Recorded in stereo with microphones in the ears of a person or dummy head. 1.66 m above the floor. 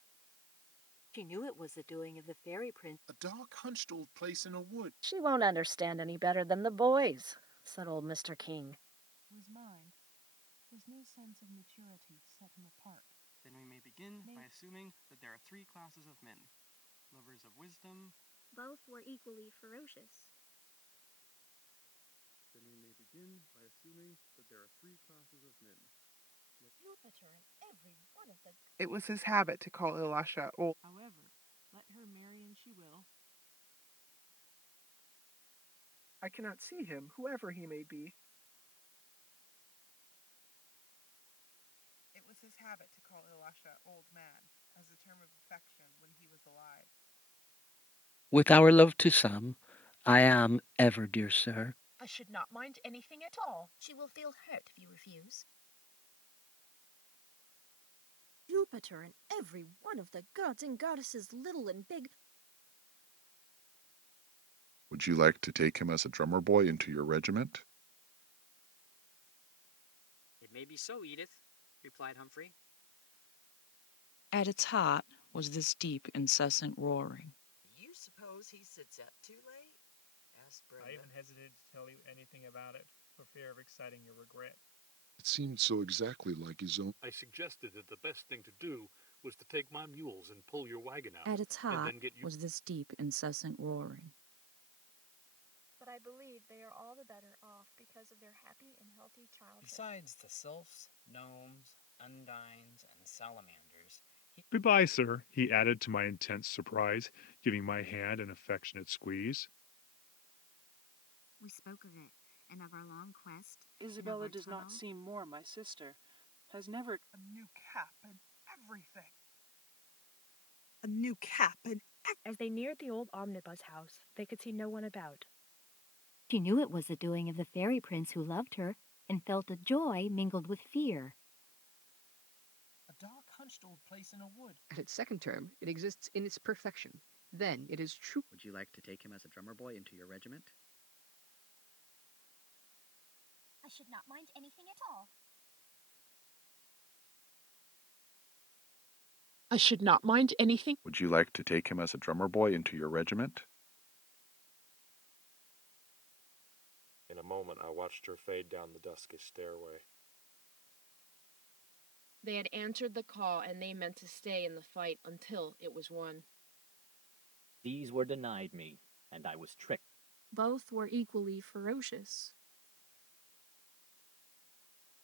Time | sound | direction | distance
1.1 | a woman speaking | 20° left (ahead or behind) | ?
3.1 | a man speaking | 70° right (ahead or behind) | ?
5.0 | a woman speaking | 20° right (ahead or behind) | ?
9.3 | a woman speaking | 35° right (ahead or behind) | ?
13.4 | a man speaking | 5° left (ahead or behind) | ?
18.5 | a woman speaking | 15° left (ahead or behind) | ?
22.5 | a man speaking | 20° left (ahead or behind) | ?
26.8 | a woman speaking | 35° right (ahead or behind) | ?
28.8 | a woman speaking | 15° right (ahead or behind) | ?
30.8 | a woman speaking | 25° right (ahead or behind) | ?
36.2 | a man speaking | 5° right (ahead or behind) | ?
42.1 | a woman speaking | 50° left (ahead or behind) | ?
48.3 | a man speaking | 10° left (ahead or behind) | ?
52.0 | a woman speaking | 5° left (ahead or behind) | ?
53.8 | a woman speaking | 70° left (ahead or behind) | ?
58.5 | a woman speaking | 60° right (ahead or behind) | ?
64.9 | a man speaking | 55° right (ahead or behind) | ?
70.4 | a man speaking | 85° left | ?
74.3 | a woman speaking | 60° left (ahead or behind) | ?
77.6 | a woman speaking | 90° left | ?
80.8 | a man speaking | 75° left (ahead or behind) | ?
85.2 | a man speaking | 55° right (ahead or behind) | ?
87.0 | a man speaking | 15° right (ahead or behind) | ?
91.2 | a woman speaking | 65° right (ahead or behind) | ?
95.8 | a woman speaking | 10° right (ahead or behind) | ?
99.6 | a man speaking | 40° left (ahead or behind) | ?
104.5 | a man speaking | 50° left (ahead or behind) | ?
111.4 | a woman speaking | 60° left (ahead or behind) | ?
113.8 | a woman speaking | 20° right (ahead or behind) | ?
117.1 | a woman speaking | 10° right (ahead or behind) | ?
120.8 | a woman speaking | 50° left (ahead or behind) | ?
122.2 | a woman speaking | 10° left (ahead or behind) | ?
126.3 | a woman speaking | 15° left (ahead or behind) | ?
132.9 | a man speaking | 35° left (ahead or behind) | ?
134.7 | a man speaking | 60° right (ahead or behind) | ?
138.3 | a man speaking | 10° left (ahead or behind) | ?
143.6 | a woman speaking | 25° right (ahead or behind) | ?
149.5 | a woman speaking | 25° right (ahead or behind) | ?
150.8 | a man speaking | 15° left (ahead or behind) | ?
157.1 | a man speaking | 35° right (ahead or behind) | ?
162.2 | a woman speaking | 40° right (ahead or behind) | ?
167.6 | a man speaking | 30° right (ahead or behind) | ?
170.3 | a woman speaking | 65° right (ahead or behind) | ?